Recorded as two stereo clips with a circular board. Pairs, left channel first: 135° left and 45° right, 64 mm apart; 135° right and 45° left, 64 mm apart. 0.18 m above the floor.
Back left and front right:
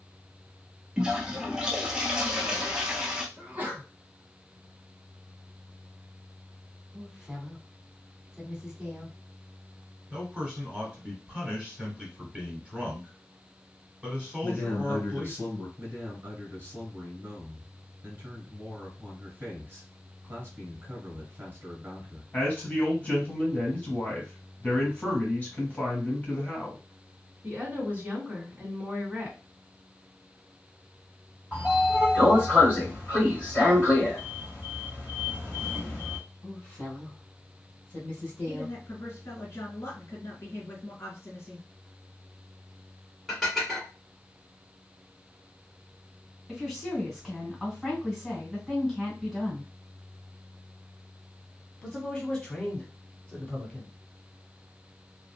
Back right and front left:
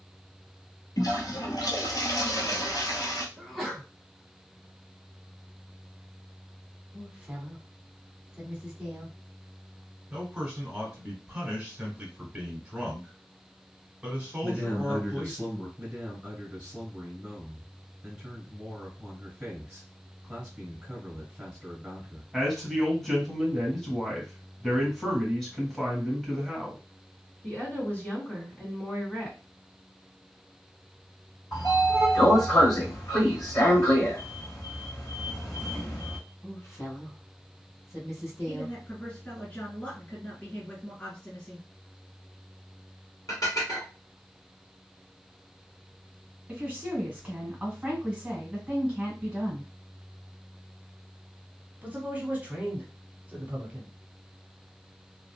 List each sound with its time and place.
1.0 s a toilet flushing: 125° right, 0.8 m
3.4 s a sneeze: 40° right, 1.1 m
6.9 s a woman speaking: straight ahead, 1.1 m
10.1 s a man speaking: straight ahead, 1.3 m
14.4 s a man speaking: 175° left, 1.5 m
15.8 s a man speaking: 35° right, 1.4 m
22.3 s a man speaking: 150° left, 1.2 m
27.4 s a woman speaking: 95° right, 1.4 m
31.5 s a sliding door: 165° right, 1.9 m
36.4 s a woman speaking: 165° right, 1.6 m
38.5 s a woman speaking: 170° left, 1.9 m
43.3 s dishes clattering: 140° right, 2 m
46.5 s a woman speaking: 50° left, 1.5 m
51.8 s a man speaking: 70° left, 1.1 m